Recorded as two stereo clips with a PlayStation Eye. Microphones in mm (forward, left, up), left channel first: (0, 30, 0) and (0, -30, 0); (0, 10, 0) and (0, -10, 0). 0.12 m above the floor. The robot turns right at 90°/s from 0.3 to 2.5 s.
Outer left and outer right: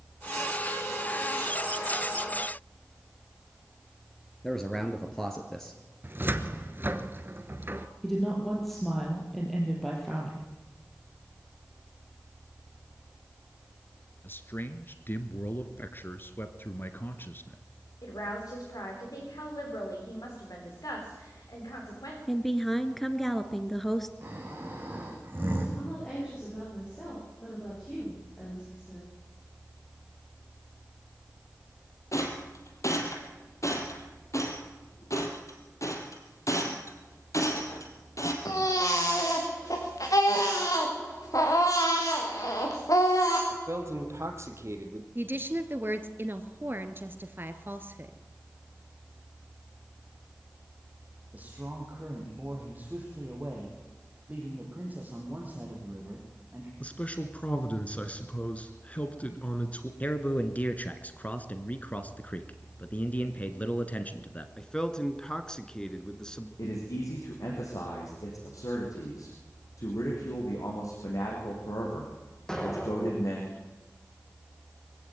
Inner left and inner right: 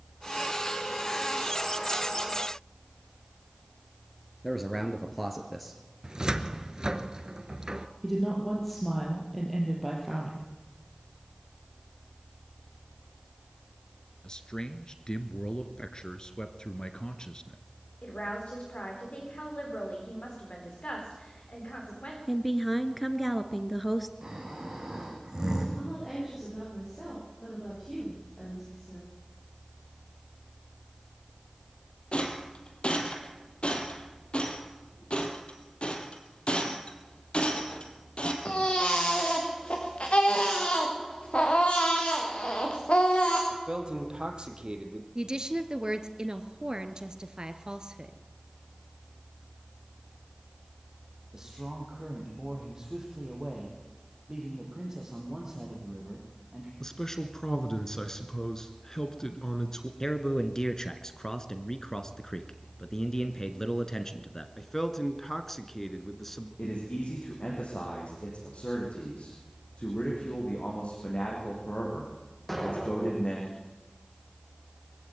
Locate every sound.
4.4 s a man speaking: 5° left (ahead or behind), 2.0 m
6.0 s a cupboard door: 40° right (ahead or behind), 1.4 m
8.0 s a woman speaking: 5° left (ahead or behind), 3.5 m
14.2 s a man speaking: 40° left (ahead or behind), 1.6 m
18.0 s a woman speaking: 85° left, 10 m
22.3 s a woman speaking: 5° left (ahead or behind), 1.5 m
24.2 s snoring: 35° right (ahead or behind), 6 m
25.8 s a woman speaking: 20° left (ahead or behind), 10 m
32.1 s a rattle: 60° left (ahead or behind), 3 m
38.5 s a baby crying: 70° left (ahead or behind), 5.5 m
43.5 s a man speaking: 50° right (ahead or behind), 3 m
45.1 s a woman speaking: 40° right (ahead or behind), 1.5 m
51.3 s a man speaking: 25° right (ahead or behind), 4.5 m
56.8 s a man speaking: 25° left (ahead or behind), 1.6 m
60.0 s a man speaking: 25° left (ahead or behind), 1.7 m
64.6 s a man speaking: 15° left (ahead or behind), 1.3 m
66.6 s a man speaking: 70° left (ahead or behind), 4.5 m
72.5 s an explosion: 10° left (ahead or behind), 3.5 m